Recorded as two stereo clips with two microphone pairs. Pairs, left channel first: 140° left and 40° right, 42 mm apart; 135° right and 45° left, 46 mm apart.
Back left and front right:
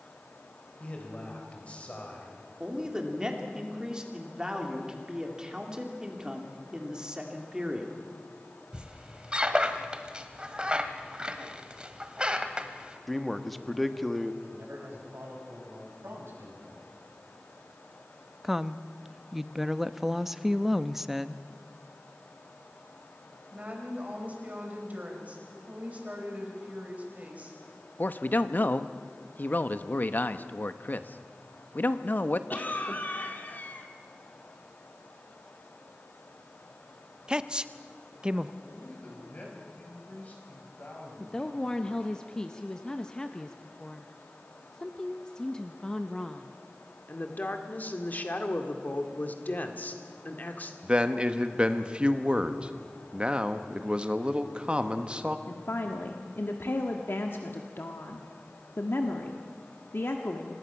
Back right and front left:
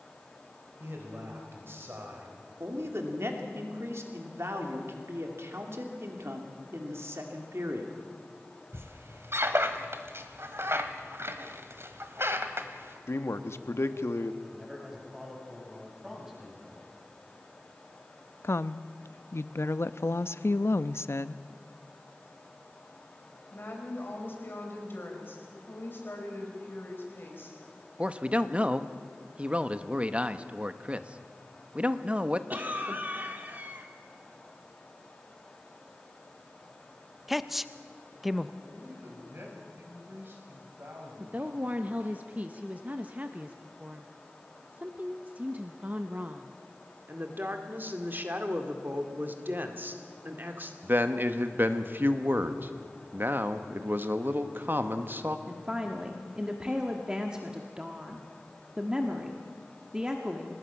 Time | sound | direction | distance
0.8 | a man speaking | 80° left | 4 m
2.6 | a man speaking | 30° left | 2.5 m
8.7 | a squeak | 25° left | 1.4 m
13.1 | a man speaking | 135° right | 1.1 m
14.4 | a man speaking | 35° right | 6.5 m
18.4 | a woman speaking | 125° right | 0.6 m
23.5 | a woman speaking | 95° right | 4.5 m
28.0 | a man speaking | 110° left | 0.9 m
32.5 | a cough | 95° left | 2.5 m
37.3 | a man speaking | 40° right | 0.6 m
38.6 | a man speaking | 85° left | 5.5 m
41.2 | a woman speaking | 80° left | 0.8 m
47.1 | a woman speaking | 95° left | 1.9 m
50.8 | a man speaking | 15° left | 1.2 m
55.5 | a woman speaking | 120° left | 1.4 m